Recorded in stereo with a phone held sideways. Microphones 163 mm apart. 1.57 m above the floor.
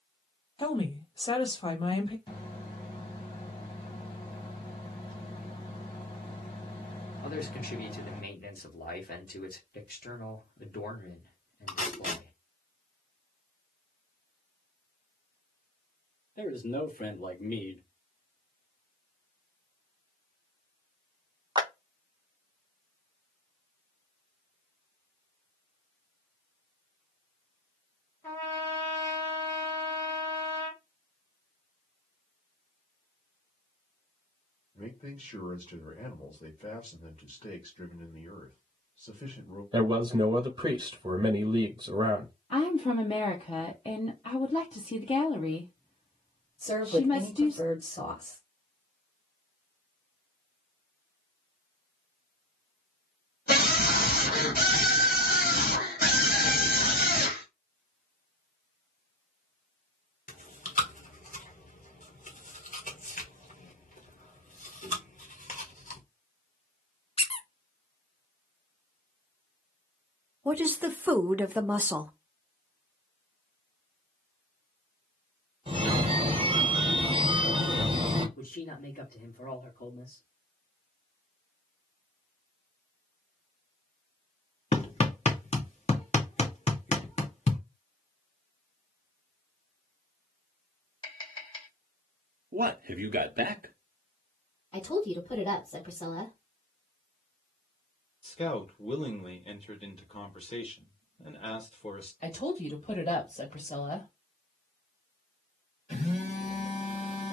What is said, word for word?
Tell me, satisfy my impatience. Others contribute to the maintenance of life and to its external adornment and display. There is no friend like mead. Make things sure as to their animals, they fasten them to stakes driven in the earth. Sufficient rope. There was no other priest for many leagues around. I am from America, and I would like to see the gallery. Serve she with must any do preferred sauce. What is the food of the mussel? Would she not make up to him for all her coldness? What have you got back? I told you to put it up, said Priscilla. Scout willingly entered into conversation and asked for a... I told you to put it up, said Priscilla.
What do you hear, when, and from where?
0.6 s a woman speaking: 35° left (ahead or behind), 1.1 m
2.3 s a microwave: 30° left (ahead or behind), 1.4 m
7.2 s a man speaking: 85° left, 1.5 m
11.7 s tape being pulled: 65° left (ahead or behind), 2 m
16.4 s a man speaking: 80° left, 1.5 m
21.6 s a clap: 30° right (ahead or behind), 0.8 m
28.2 s a trumpet: 20° left (ahead or behind), 1.6 m
34.8 s a man speaking: 40° left (ahead or behind), 1.3 m
39.7 s a man speaking: 30° right (ahead or behind), 0.7 m
42.5 s a woman speaking: 40° left (ahead or behind), 0.8 m
46.6 s a woman speaking: 40° left (ahead or behind), 1.5 m
53.5 s a scream: 80° left, 2 m
60.3 s chewing: 60° left (ahead or behind), 1.1 m
67.2 s a squeak: 40° left (ahead or behind), 0.5 m
70.5 s a woman speaking: 10° right (ahead or behind), 0.7 m
75.7 s a phone ringing: 35° right (ahead or behind), 0.9 m
78.4 s a man speaking: 80° left, 1.6 m
84.7 s hammering: 45° left (ahead or behind), 1.0 m
91.0 s tapping: 35° left (ahead or behind), 1.8 m
92.5 s a man speaking: 70° right (ahead or behind), 0.6 m
94.7 s a woman speaking: 40° left (ahead or behind), 1.7 m
98.2 s a man speaking: 40° left (ahead or behind), 1.3 m
102.2 s a woman speaking: 50° left (ahead or behind), 1.7 m
105.9 s a phone buzzing: 45° left (ahead or behind), 1.4 m